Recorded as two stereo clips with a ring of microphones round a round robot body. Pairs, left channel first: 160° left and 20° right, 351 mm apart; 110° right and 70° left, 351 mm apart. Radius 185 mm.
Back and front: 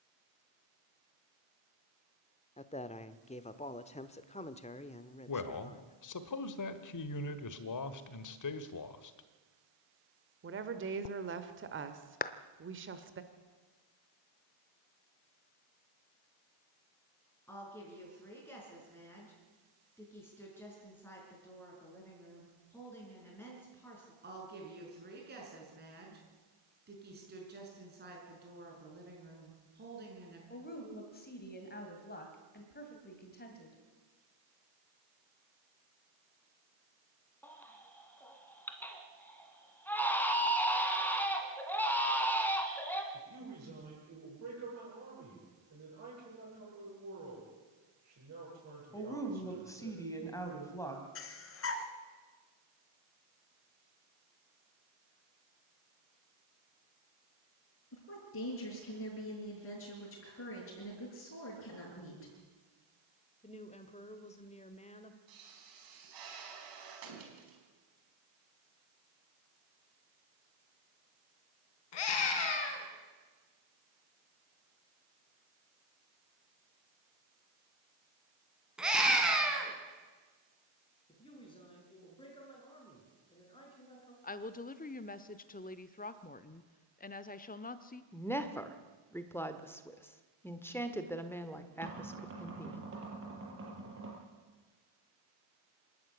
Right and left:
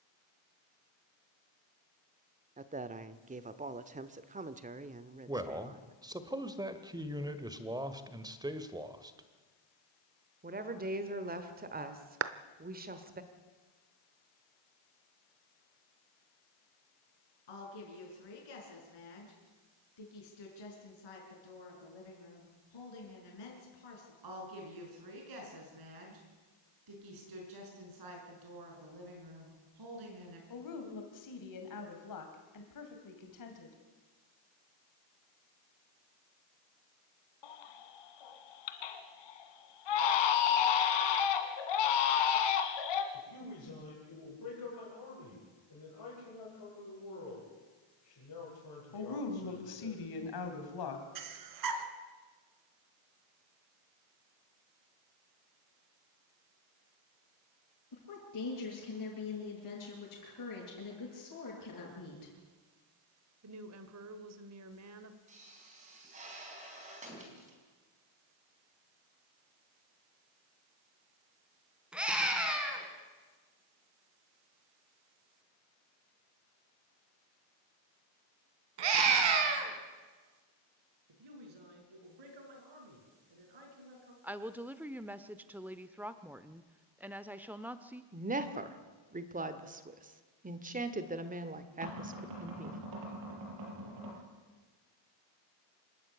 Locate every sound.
2.6 s a man speaking: 110° left, 0.9 m
5.3 s a man speaking: 145° left, 1.5 m
10.4 s a woman speaking: 15° left, 1.5 m
12.2 s a clap: 100° left, 0.8 m
17.5 s a woman speaking: 120° right, 5.5 m
24.2 s a woman speaking: 40° left, 6 m
30.5 s a woman speaking: 140° right, 2.5 m
37.4 s a baby crying: 115° right, 2 m
43.1 s a man speaking: 70° right, 8.5 m
48.9 s a woman speaking: 120° right, 3 m
51.1 s breathing: 105° left, 1.9 m
57.9 s a woman speaking: 150° right, 6.5 m
63.4 s a woman speaking: 90° left, 1.9 m
65.3 s a pop: 5° right, 4.5 m
71.9 s a scream: 155° left, 4 m
78.8 s a scream: 65° left, 4.5 m
81.1 s a man speaking: 80° left, 6 m
84.2 s a woman speaking: 145° left, 0.8 m
88.1 s a woman speaking: 85° left, 1.5 m
91.8 s knocking: 35° left, 6.5 m